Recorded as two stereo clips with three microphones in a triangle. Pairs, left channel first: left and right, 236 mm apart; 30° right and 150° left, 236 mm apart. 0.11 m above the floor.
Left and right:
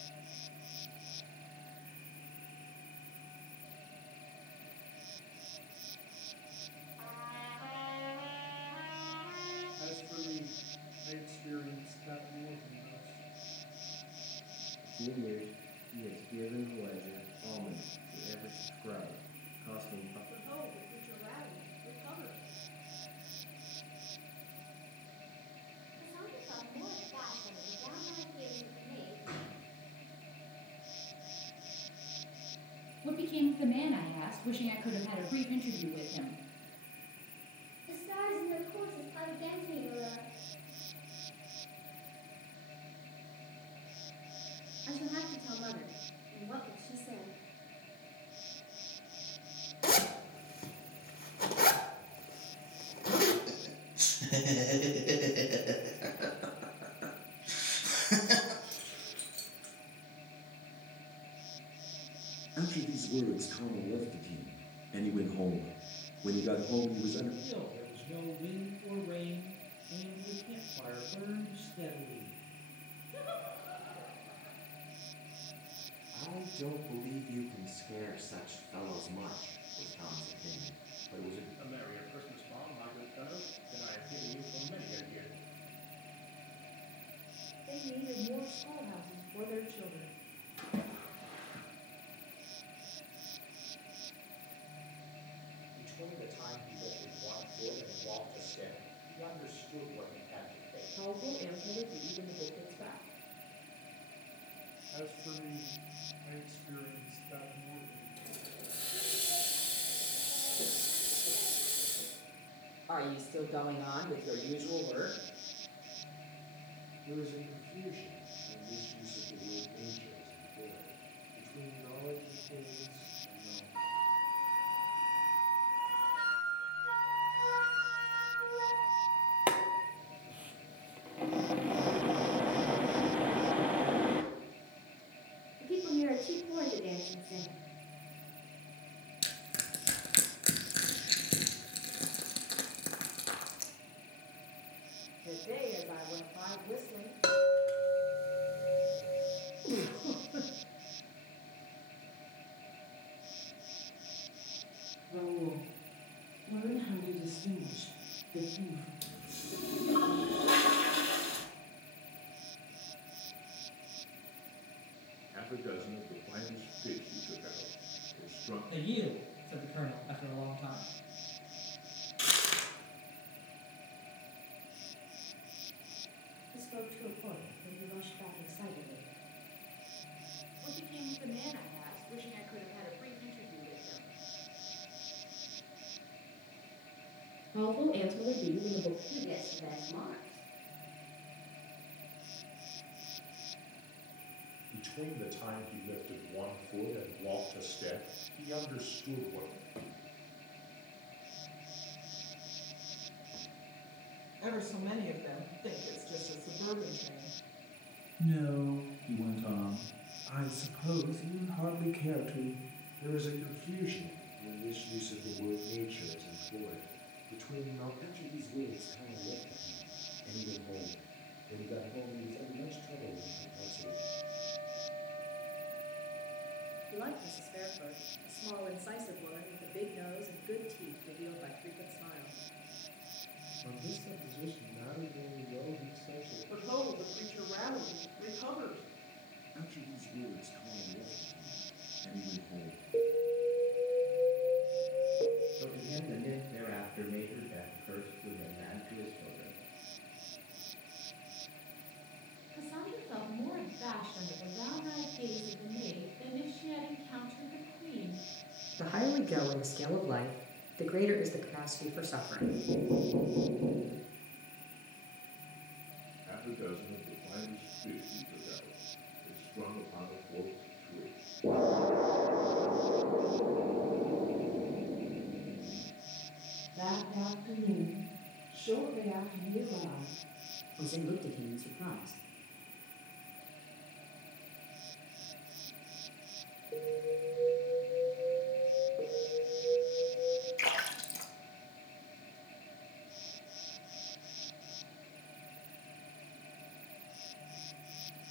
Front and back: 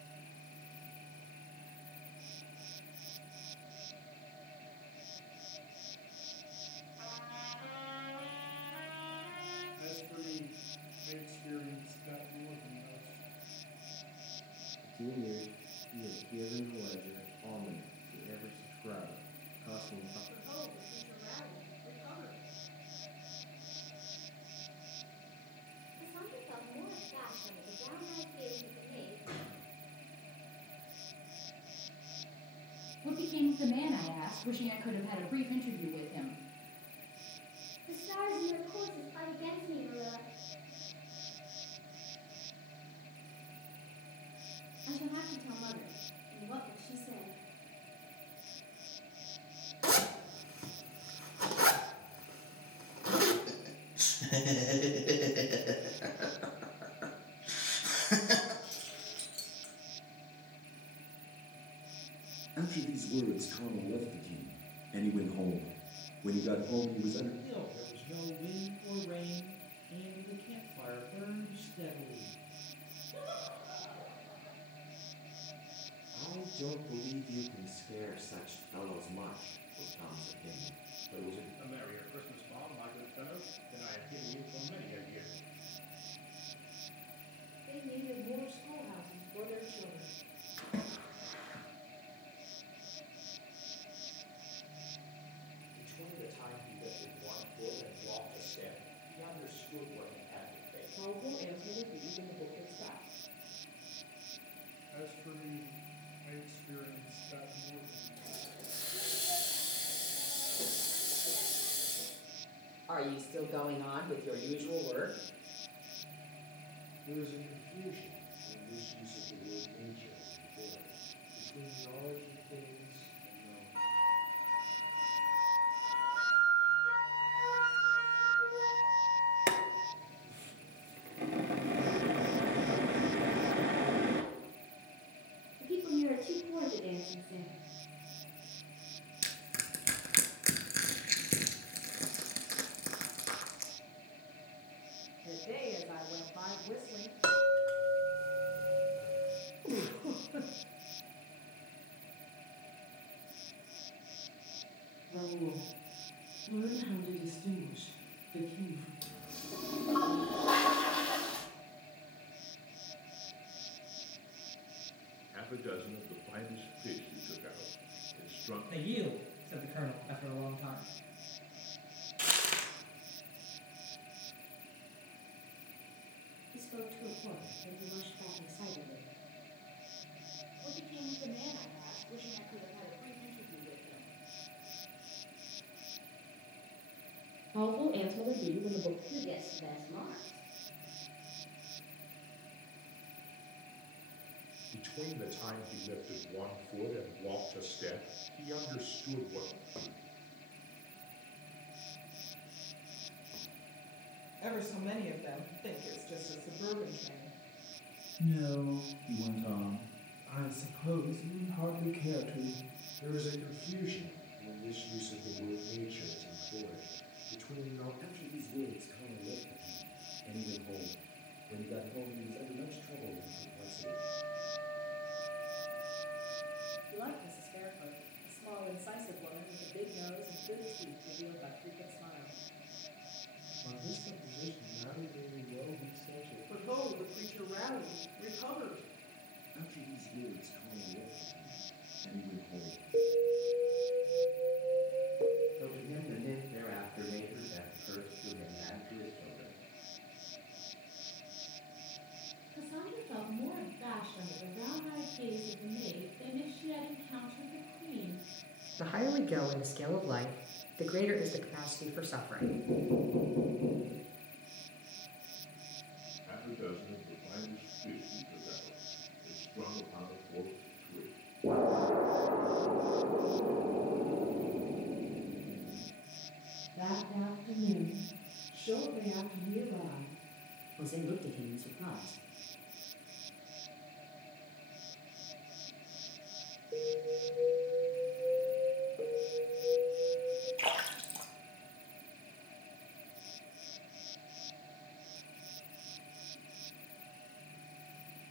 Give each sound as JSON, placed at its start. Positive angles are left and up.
{"t": 7.0, "sound": "a trumpet", "azimuth_deg": -15, "distance_m": 1.9}
{"t": 9.8, "sound": "a man speaking", "azimuth_deg": -30, "distance_m": 1.7}
{"t": 14.8, "sound": "a man speaking", "azimuth_deg": -50, "distance_m": 1.1}
{"t": 20.3, "sound": "a woman speaking", "azimuth_deg": -25, "distance_m": 2.5}
{"t": 26.0, "sound": "a woman speaking", "azimuth_deg": -85, "distance_m": 3.0}
{"t": 29.3, "sound": "a gunshot", "azimuth_deg": -95, "distance_m": 2.5}
{"t": 33.0, "sound": "a woman speaking", "azimuth_deg": 35, "distance_m": 1.5}
{"t": 37.9, "sound": "a woman speaking", "azimuth_deg": -75, "distance_m": 2.5}
{"t": 44.9, "sound": "a woman speaking", "azimuth_deg": -165, "distance_m": 1.5}
{"t": 49.8, "sound": "a zipper", "azimuth_deg": 135, "distance_m": 0.8}
{"t": 53.5, "sound": "laughter", "azimuth_deg": -110, "distance_m": 1.5}
{"t": 58.6, "sound": "keys jangling", "azimuth_deg": -90, "distance_m": 1.9}
{"t": 62.6, "sound": "a man speaking", "azimuth_deg": 30, "distance_m": 1.1}
{"t": 67.4, "sound": "a man speaking", "azimuth_deg": -30, "distance_m": 2.5}
{"t": 73.1, "sound": "laughter", "azimuth_deg": 160, "distance_m": 1.6}
{"t": 76.1, "sound": "a man speaking", "azimuth_deg": -40, "distance_m": 3.5}
{"t": 81.6, "sound": "a man speaking", "azimuth_deg": -55, "distance_m": 1.9}
{"t": 87.7, "sound": "a woman speaking", "azimuth_deg": -165, "distance_m": 1.7}
{"t": 90.6, "sound": "a splash", "azimuth_deg": -120, "distance_m": 1.8}
{"t": 95.8, "sound": "a man speaking", "azimuth_deg": -80, "distance_m": 3.5}
{"t": 101.0, "sound": "a woman speaking", "azimuth_deg": -10, "distance_m": 1.8}
{"t": 104.9, "sound": "a man speaking", "azimuth_deg": -25, "distance_m": 2.0}
{"t": 108.2, "sound": "a hiss", "azimuth_deg": 35, "distance_m": 1.0}
{"t": 112.9, "sound": "a woman speaking", "azimuth_deg": -110, "distance_m": 2.0}
{"t": 117.1, "sound": "a man speaking", "azimuth_deg": -55, "distance_m": 2.5}
{"t": 123.8, "sound": "a flute", "azimuth_deg": -95, "distance_m": 2.5}
{"t": 129.5, "sound": "boiling", "azimuth_deg": -170, "distance_m": 0.7}
{"t": 135.6, "sound": "a woman speaking", "azimuth_deg": 180, "distance_m": 1.5}
{"t": 139.2, "sound": "crushing", "azimuth_deg": 140, "distance_m": 0.6}
{"t": 145.2, "sound": "a woman speaking", "azimuth_deg": -70, "distance_m": 2.0}
{"t": 147.2, "sound": "a chime", "azimuth_deg": 135, "distance_m": 0.8}
{"t": 149.6, "sound": "a giggle", "azimuth_deg": 120, "distance_m": 0.9}
{"t": 155.1, "sound": "a woman speaking", "azimuth_deg": -55, "distance_m": 3.0}
{"t": 159.0, "sound": "a toilet flushing", "azimuth_deg": 55, "distance_m": 0.6}
{"t": 165.3, "sound": "a man speaking", "azimuth_deg": -135, "distance_m": 1.1}
{"t": 168.7, "sound": "a man speaking", "azimuth_deg": 135, "distance_m": 1.5}
{"t": 172.2, "sound": "crumpling", "azimuth_deg": 105, "distance_m": 0.8}
{"t": 176.5, "sound": "a woman speaking", "azimuth_deg": -40, "distance_m": 3.0}
{"t": 180.6, "sound": "a woman speaking", "azimuth_deg": -5, "distance_m": 1.7}
{"t": 187.5, "sound": "a woman speaking", "azimuth_deg": 115, "distance_m": 1.2}
{"t": 189.1, "sound": "a woman speaking", "azimuth_deg": -50, "distance_m": 3.0}
{"t": 194.7, "sound": "a man speaking", "azimuth_deg": -135, "distance_m": 1.4}
{"t": 199.5, "sound": "a drawer", "azimuth_deg": -110, "distance_m": 2.0}
{"t": 204.4, "sound": "a woman speaking", "azimuth_deg": -85, "distance_m": 2.0}
{"t": 208.2, "sound": "a man speaking", "azimuth_deg": 0, "distance_m": 1.7}
{"t": 213.0, "sound": "a man speaking", "azimuth_deg": -30, "distance_m": 2.5}
{"t": 218.0, "sound": "a man speaking", "azimuth_deg": 80, "distance_m": 1.6}
{"t": 223.8, "sound": "a flute", "azimuth_deg": -70, "distance_m": 3.5}
{"t": 226.9, "sound": "a woman speaking", "azimuth_deg": -175, "distance_m": 1.4}
{"t": 233.6, "sound": "a man speaking", "azimuth_deg": -35, "distance_m": 1.2}
{"t": 236.5, "sound": "a woman speaking", "azimuth_deg": -60, "distance_m": 2.5}
{"t": 239.6, "sound": "a man speaking", "azimuth_deg": 5, "distance_m": 1.2}
{"t": 242.9, "sound": "an alarm", "azimuth_deg": 170, "distance_m": 1.3}
{"t": 245.6, "sound": "a man speaking", "azimuth_deg": -100, "distance_m": 2.0}
{"t": 252.5, "sound": "a woman speaking", "azimuth_deg": 175, "distance_m": 1.8}
{"t": 258.8, "sound": "a man speaking", "azimuth_deg": -140, "distance_m": 1.2}
{"t": 262.4, "sound": "knocking", "azimuth_deg": -35, "distance_m": 3.0}
{"t": 266.2, "sound": "a man speaking", "azimuth_deg": -75, "distance_m": 3.0}
{"t": 271.4, "sound": "an explosion", "azimuth_deg": -145, "distance_m": 0.7}
{"t": 276.8, "sound": "a woman speaking", "azimuth_deg": -65, "distance_m": 2.0}
{"t": 280.8, "sound": "a man speaking", "azimuth_deg": 130, "distance_m": 1.2}
{"t": 286.7, "sound": "an alarm", "azimuth_deg": 130, "distance_m": 1.4}
{"t": 290.6, "sound": "a splash", "azimuth_deg": 90, "distance_m": 0.6}